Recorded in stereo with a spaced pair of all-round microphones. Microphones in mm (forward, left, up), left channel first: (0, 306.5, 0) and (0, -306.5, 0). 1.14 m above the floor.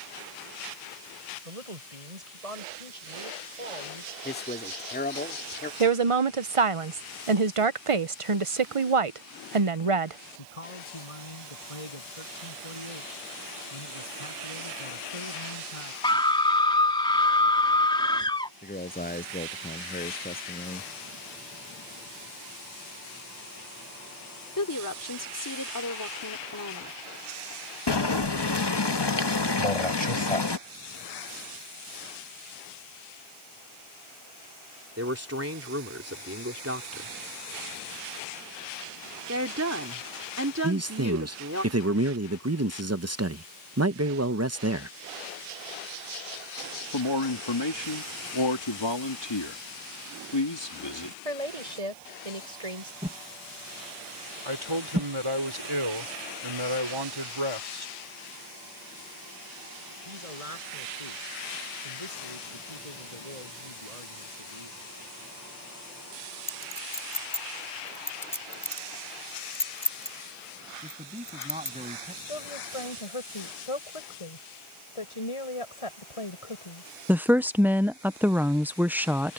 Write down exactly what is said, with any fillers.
The little things keep on pinching your palms. This was a terrible, terrible... There was a moment of silence, and his dark face turned a sickly white, and then red. He calls to mind the plague of thirteen forty-eight, when it was calculated that a third of mankind... The girl's eyes dwelt upon hers trustingly. Though the eruption succeeded other volcanic phenomena. There were strange rumors of the English doctor. They're done, and done These things, if they were merely the grievances of the study, might very well rest there. For more information or to volunteer, please visit Her Ladyship in Extremes. I told him that I was ill and that I wanted rest. These are rational truths, and this is the people of the world use the arguments of reason. If the beef is not very tender... Sylvia sprang to her feet so quickly that she nearly upset the plate of cookies. The first men up the rungs were shot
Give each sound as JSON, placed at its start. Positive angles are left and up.
{"t": 1.4, "sound": "a man speaking", "side_deg": -85}
{"t": 4.2, "sound": "a man speaking", "side_deg": 15}
{"t": 5.8, "sound": "a woman speaking", "side_deg": -60}
{"t": 10.4, "sound": "a man speaking", "side_deg": 65}
{"t": 16.0, "sound": "a scream", "side_deg": 10}
{"t": 18.6, "sound": "a man speaking", "side_deg": 15}
{"t": 24.6, "sound": "a woman speaking", "side_deg": 30}
{"t": 27.9, "sound": "boiling", "side_deg": 40}
{"t": 29.6, "sound": "a man speaking", "side_deg": 85}
{"t": 35.0, "sound": "a man speaking", "side_deg": -25}
{"t": 39.3, "sound": "a woman speaking", "side_deg": -25}
{"t": 40.6, "sound": "a man speaking", "side_deg": -25}
{"t": 46.9, "sound": "a man speaking", "side_deg": 45}
{"t": 51.2, "sound": "a woman speaking", "side_deg": -70}
{"t": 53.0, "sound": "a whoosh", "side_deg": -10}
{"t": 54.5, "sound": "a man speaking", "side_deg": -55}
{"t": 60.0, "sound": "a man speaking", "side_deg": -70}
{"t": 66.5, "sound": "a clink", "side_deg": 60}
{"t": 70.8, "sound": "a man speaking", "side_deg": -10}
{"t": 72.2, "sound": "a woman speaking", "side_deg": 60}
{"t": 77.1, "sound": "a woman speaking", "side_deg": -5}